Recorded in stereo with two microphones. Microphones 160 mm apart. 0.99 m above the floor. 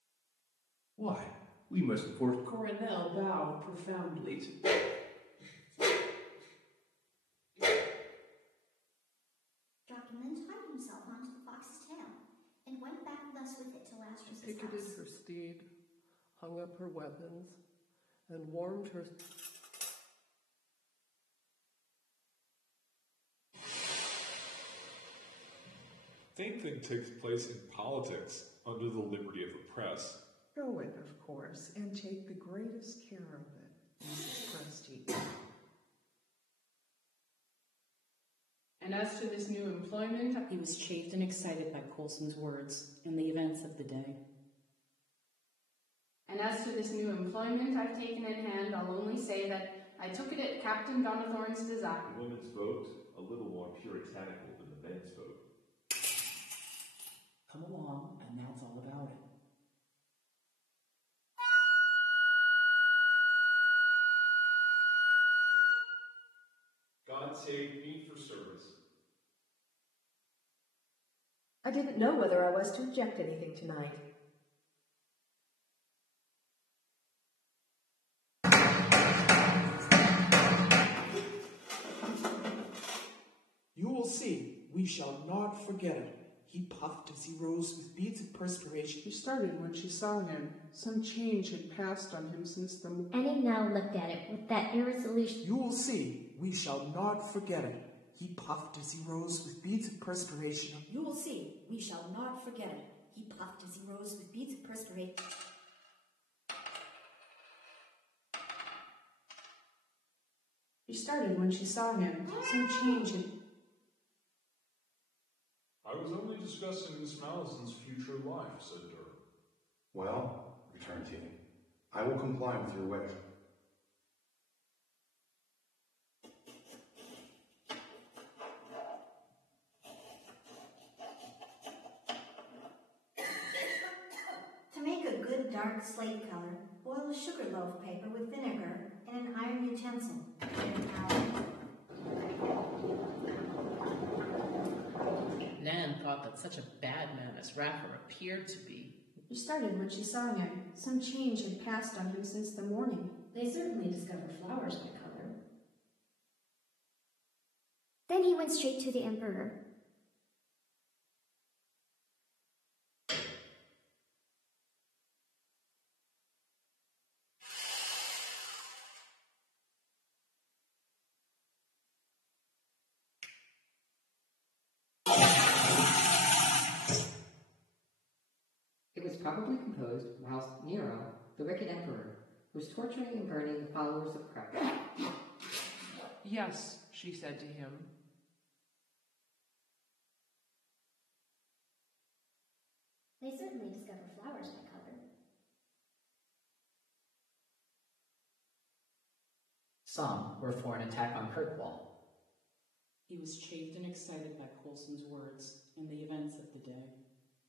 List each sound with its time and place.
1.0 s a man speaking: 40° left (ahead or behind), 1.2 m; by 2.4 s 20° left (ahead or behind), 1.3 m
2.5 s a woman speaking: 70° right (ahead or behind), 2.0 m
4.6 s a dog barking: 35° left (ahead or behind), 1.3 m
9.9 s a woman speaking: 40° left (ahead or behind), 2 m
14.3 s a woman speaking: 10° left (ahead or behind), 0.5 m
19.2 s cutlery clinking: 50° left (ahead or behind), 0.8 m
23.5 s breathing: 50° right (ahead or behind), 0.9 m
26.4 s a man speaking: 45° right (ahead or behind), 0.6 m
30.6 s a woman speaking: 5° left (ahead or behind), 0.9 m
34.0 s breathing: 15° right (ahead or behind), 3 m
38.8 s a woman speaking: 40° left (ahead or behind), 1.7 m
40.5 s a woman speaking: 50° right (ahead or behind), 0.7 m
46.3 s a woman speaking: 15° left (ahead or behind), 2 m
52.1 s a man speaking: 30° left (ahead or behind), 1.4 m
55.9 s crushing: 35° right (ahead or behind), 1.7 m
57.5 s a woman speaking: 75° right (ahead or behind), 1.3 m
61.4 s a flute: 25° right (ahead or behind), 1.9 m
67.1 s a man speaking: 40° right (ahead or behind), 3.5 m
71.7 s a woman speaking: 30° left (ahead or behind), 0.7 m
78.4 s hammering: 15° right (ahead or behind), 0.6 m
81.0 s a squeak: 5° left (ahead or behind), 0.8 m
83.8 s a woman speaking: 45° left (ahead or behind), 0.8 m
89.0 s a woman speaking: 25° left (ahead or behind), 0.8 m
93.1 s a woman speaking: 5° left (ahead or behind), 0.6 m
95.4 s a woman speaking: 20° left (ahead or behind), 0.7 m
100.9 s a woman speaking: 45° right (ahead or behind), 1.2 m
105.2 s a dropped coin: 45° left (ahead or behind), 1.0 m
110.9 s a woman speaking: 45° left (ahead or behind), 1.5 m
112.2 s a cat meowing: 55° right (ahead or behind), 2 m
115.8 s a man speaking: 30° left (ahead or behind), 3 m
119.9 s a man speaking: 20° right (ahead or behind), 1.9 m
126.2 s chopping: 40° left (ahead or behind), 0.8 m
133.2 s a cough: 65° right (ahead or behind), 1.9 m
134.7 s a woman speaking: 10° right (ahead or behind), 2 m
140.4 s a rattle: 35° left (ahead or behind), 1.0 m
141.9 s boiling: 25° right (ahead or behind), 1.9 m
145.6 s a woman speaking: 65° right (ahead or behind), 0.7 m
149.3 s a woman speaking: 25° left (ahead or behind), 1.3 m
153.3 s a woman speaking: 40° right (ahead or behind), 3.5 m
158.1 s a woman speaking: 10° left (ahead or behind), 0.7 m
163.1 s a piano: centre (ahead or behind), 3 m
167.4 s sawing: 55° right (ahead or behind), 1.7 m
173.2 s a finger snap: 40° right (ahead or behind), 0.7 m
175.1 s a toilet flushing: 40° left (ahead or behind), 0.5 m
179.0 s a man speaking: 75° left (ahead or behind), 1.2 m
184.5 s a zipper: 55° left (ahead or behind), 1.8 m
186.2 s a woman speaking: 5° left (ahead or behind), 0.8 m
193.2 s a woman speaking: 5° left (ahead or behind), 2.5 m
199.9 s a man speaking: 20° left (ahead or behind), 1.7 m
203.1 s a woman speaking: 40° right (ahead or behind), 1.3 m